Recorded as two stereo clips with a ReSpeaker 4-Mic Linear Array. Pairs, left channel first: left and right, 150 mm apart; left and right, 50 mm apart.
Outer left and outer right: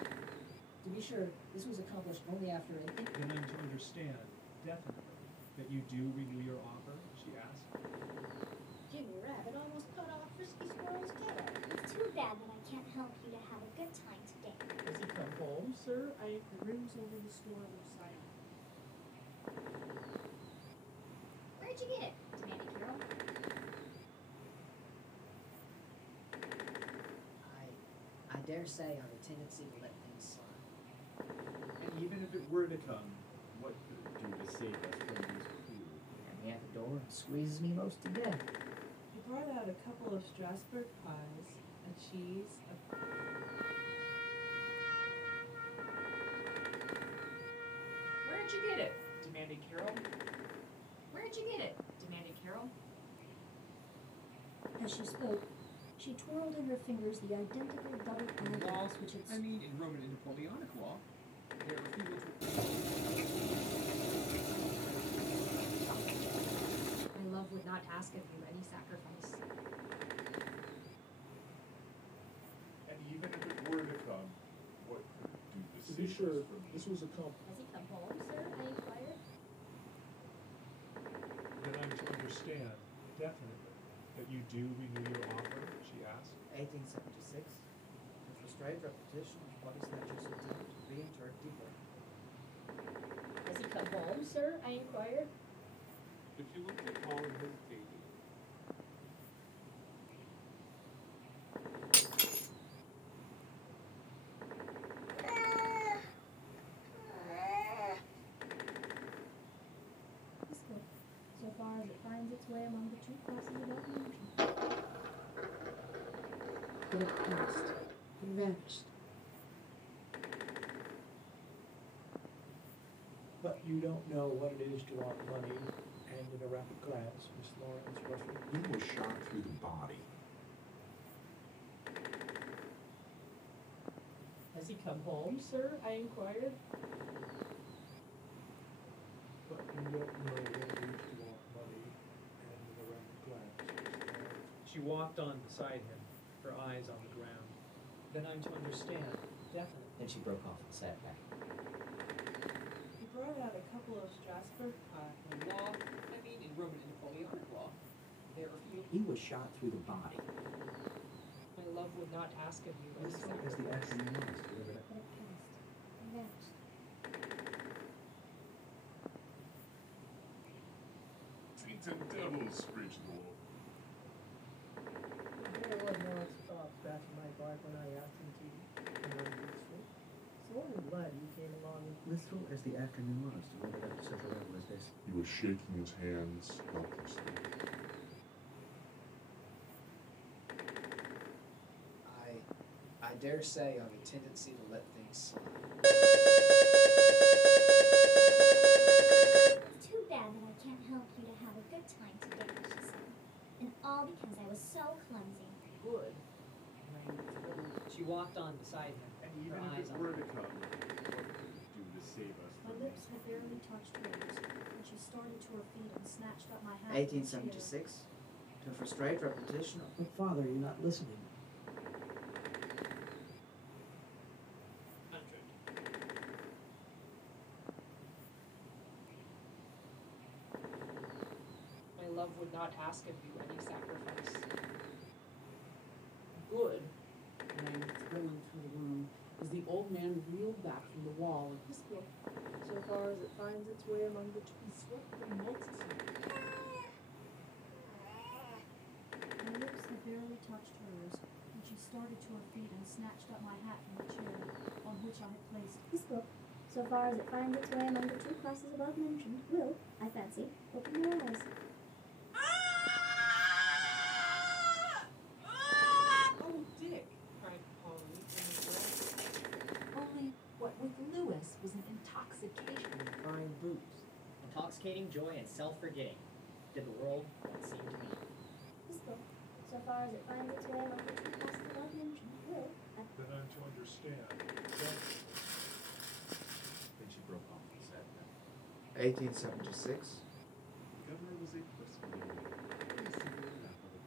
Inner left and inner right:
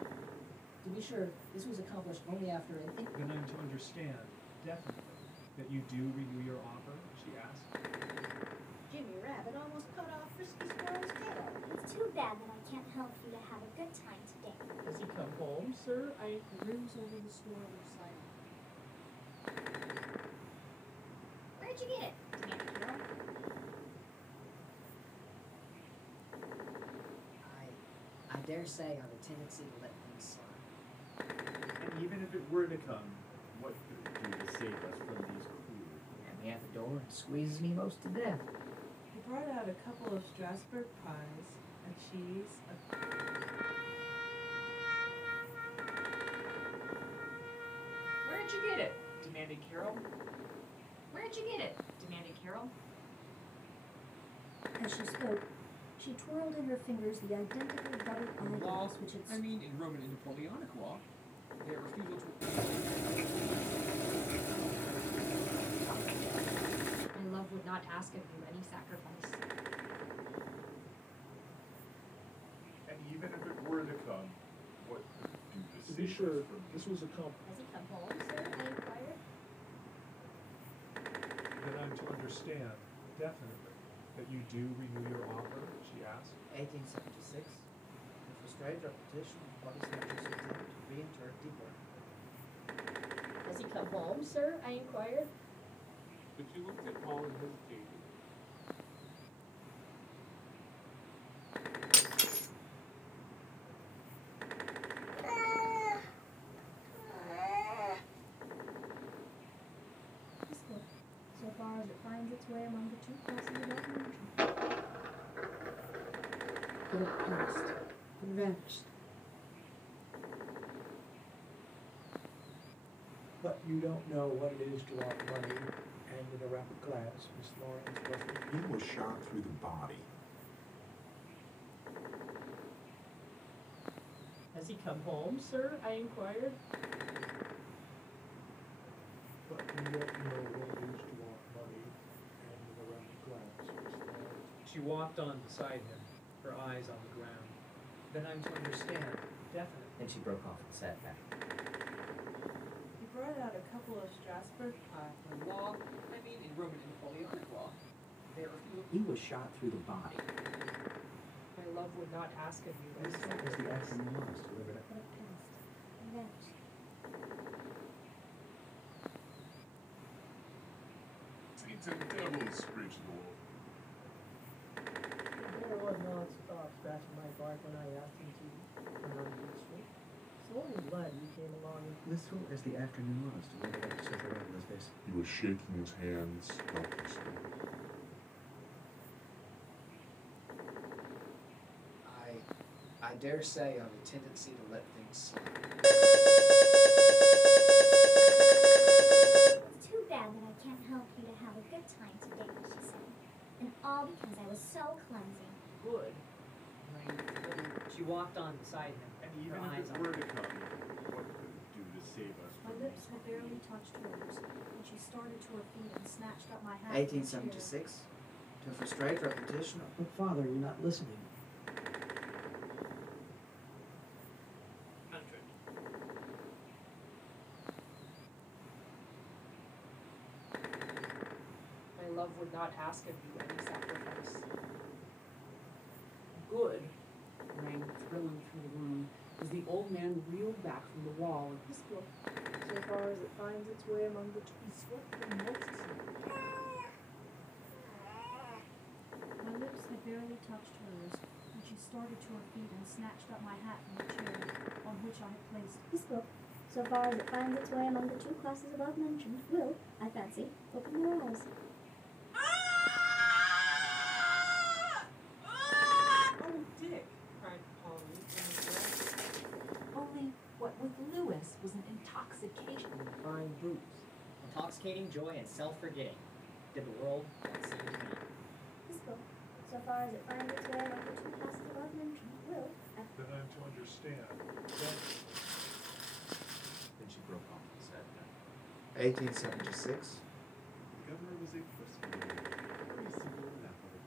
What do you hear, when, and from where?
0.8 s a man speaking: 25° right (ahead or behind), 1.5 m
3.1 s a man speaking: 5° left (ahead or behind), 1.7 m
8.9 s a woman speaking: 30° right (ahead or behind), 1.8 m
11.7 s a woman speaking: 45° right (ahead or behind), 1.7 m
14.8 s a woman speaking: 15° right (ahead or behind), 1.3 m
16.5 s a woman speaking: centre (ahead or behind), 1.4 m
21.6 s a woman speaking: 20° right (ahead or behind), 1.5 m
27.4 s a man speaking: 5° right (ahead or behind), 1.5 m
31.8 s a man speaking: 30° left (ahead or behind), 1.4 m
36.1 s a man speaking: 20° right (ahead or behind), 1.3 m
39.1 s a woman speaking: 35° right (ahead or behind), 1.9 m
42.9 s a trumpet: 5° right (ahead or behind), 0.9 m
48.3 s a woman speaking: 5° right (ahead or behind), 1.4 m
51.1 s a woman speaking: 20° right (ahead or behind), 1.2 m
54.8 s a woman speaking: 40° left (ahead or behind), 1.6 m
58.4 s a man speaking: 5° left (ahead or behind), 1.4 m
62.4 s boiling: 45° left (ahead or behind), 0.9 m
67.2 s a woman speaking: 20° right (ahead or behind), 1.1 m
72.9 s a man speaking: 35° right (ahead or behind), 1.6 m
75.9 s a man speaking: 25° right (ahead or behind), 1.9 m
77.5 s a woman speaking: 15° right (ahead or behind), 1.1 m
81.6 s a man speaking: 50° right (ahead or behind), 1.9 m
86.5 s a man speaking: 5° right (ahead or behind), 1.4 m
93.5 s a woman speaking: 15° right (ahead or behind), 2 m
96.4 s a man speaking: 5° left (ahead or behind), 1.4 m
101.9 s breaking glass: 10° left (ahead or behind), 0.9 m
105.1 s a cat meowing: 5° left (ahead or behind), 1.1 m
110.5 s a woman speaking: 15° left (ahead or behind), 1.8 m
114.4 s a dropped coin: 30° right (ahead or behind), 0.7 m
116.9 s a woman speaking: 30° left (ahead or behind), 1.6 m
123.4 s a man speaking: 15° right (ahead or behind), 1.9 m
128.5 s a man speaking: 5° right (ahead or behind), 1.2 m
134.5 s a woman speaking: 35° right (ahead or behind), 1.8 m
139.5 s a man speaking: 5° right (ahead or behind), 1.6 m
144.7 s a man speaking: 10° left (ahead or behind), 1.5 m
148.1 s a man speaking: 40° right (ahead or behind), 1.5 m
150.0 s a man speaking: 40° right (ahead or behind), 1.4 m
153.0 s a woman speaking: 40° left (ahead or behind), 1.5 m
155.2 s a man speaking: 40° left (ahead or behind), 1.3 m
158.9 s a man speaking: 30° left (ahead or behind), 1.2 m
161.6 s a woman speaking: 40° right (ahead or behind), 1.6 m
163.0 s a man speaking: 25° left (ahead or behind), 1.2 m
164.9 s a woman speaking: 45° right (ahead or behind), 1.9 m
171.6 s a man speaking: 5° left (ahead or behind), 1.9 m
175.4 s a man speaking: 20° right (ahead or behind), 1.2 m
182.1 s a man speaking: 15° right (ahead or behind), 1.1 m
185.1 s a man speaking: 25° right (ahead or behind), 1.7 m
192.1 s a man speaking: 20° right (ahead or behind), 1.7 m
195.8 s an alarm: 10° right (ahead or behind), 0.8 m
199.6 s a woman speaking: 35° right (ahead or behind), 1.7 m
205.7 s a woman speaking: 20° right (ahead or behind), 1.3 m
207.9 s a man speaking: 35° right (ahead or behind), 2 m
209.2 s a man speaking: 25° left (ahead or behind), 1.5 m
212.6 s a woman speaking: 30° right (ahead or behind), 2.0 m
216.9 s a man speaking: 5° left (ahead or behind), 1.3 m
220.0 s a man speaking: 15° right (ahead or behind), 1.8 m
225.1 s a man speaking: 40° left (ahead or behind), 1.6 m
232.0 s a woman speaking: 40° right (ahead or behind), 2.0 m
236.3 s a woman speaking: 35° right (ahead or behind), 1.6 m
241.7 s a woman speaking: centre (ahead or behind), 1.2 m
244.6 s a woman speaking: 15° right (ahead or behind), 1.4 m
246.2 s a cat meowing: 45° right (ahead or behind), 1.1 m
249.4 s a woman speaking: 25° right (ahead or behind), 1.9 m
255.9 s a woman speaking: 20° left (ahead or behind), 1.2 m
262.3 s a scream: centre (ahead or behind), 1.4 m
266.4 s a woman speaking: 35° left (ahead or behind), 1.4 m
268.0 s a crack: 20° right (ahead or behind), 2 m
269.9 s a woman speaking: 25° right (ahead or behind), 1.3 m
272.9 s a woman speaking: centre (ahead or behind), 1.5 m
274.4 s a man speaking: 10° right (ahead or behind), 1.9 m
278.9 s a woman speaking: 30° left (ahead or behind), 1.8 m
283.1 s a man speaking: 40° right (ahead or behind), 1.4 m
284.7 s crumpling: 15° right (ahead or behind), 0.7 m
287.0 s a man speaking: 10° right (ahead or behind), 1.2 m
288.9 s a man speaking: 10° right (ahead or behind), 1.1 m
291.0 s a man speaking: 20° left (ahead or behind), 1.7 m